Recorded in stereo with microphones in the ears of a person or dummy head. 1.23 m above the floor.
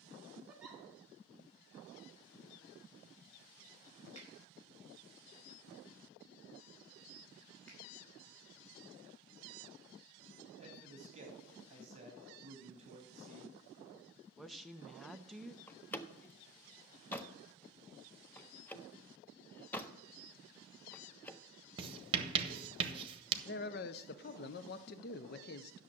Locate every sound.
0.5 s a giggle: 5° right (ahead or behind), 1.7 m
4.2 s a finger snap: 30° left (ahead or behind), 3 m
7.7 s a finger snap: 10° left (ahead or behind), 3 m
10.6 s a man speaking: 35° right (ahead or behind), 2 m
14.4 s a woman speaking: 5° left (ahead or behind), 0.6 m
15.7 s a door slam: 10° left (ahead or behind), 0.6 m
21.8 s writing: 25° right (ahead or behind), 0.9 m
23.4 s a man speaking: 50° left (ahead or behind), 0.5 m